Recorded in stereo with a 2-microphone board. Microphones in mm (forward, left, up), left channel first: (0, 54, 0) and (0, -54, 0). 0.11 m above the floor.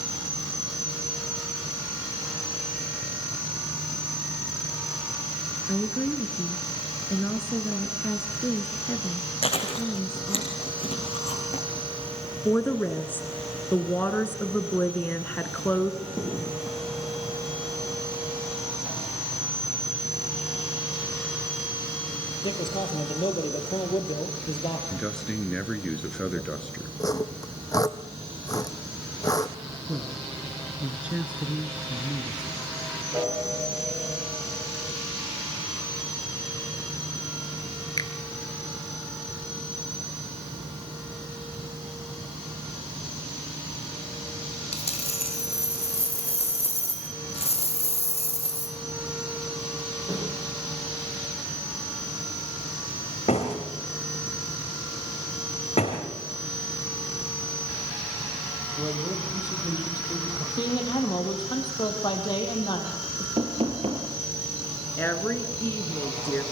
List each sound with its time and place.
5.7 s a woman speaking: 25° left (ahead or behind), 1.2 m
9.4 s chewing: 60° left (ahead or behind), 4.5 m
12.4 s a woman speaking: 20° left (ahead or behind), 1.3 m
16.0 s a crack: 5° right (ahead or behind), 7.5 m
22.4 s a man speaking: 50° left (ahead or behind), 2.5 m
24.9 s a man speaking: 5° left (ahead or behind), 1.4 m
27.0 s sawing: 35° left (ahead or behind), 1.0 m
29.9 s a man speaking: 10° right (ahead or behind), 1.4 m
33.1 s a piano: 30° right (ahead or behind), 3 m
38.0 s a finger snap: 40° left (ahead or behind), 1.1 m
44.7 s a dropped coin: 70° left (ahead or behind), 1.4 m
50.1 s a snare drum: 35° right (ahead or behind), 8 m
53.3 s a door slam: 80° left, 5 m
58.6 s a man speaking: 15° right (ahead or behind), 5 m
60.6 s a woman speaking: 40° left (ahead or behind), 3.5 m
63.4 s knocking: 60° right (ahead or behind), 2.5 m
65.0 s a woman speaking: 20° left (ahead or behind), 1.6 m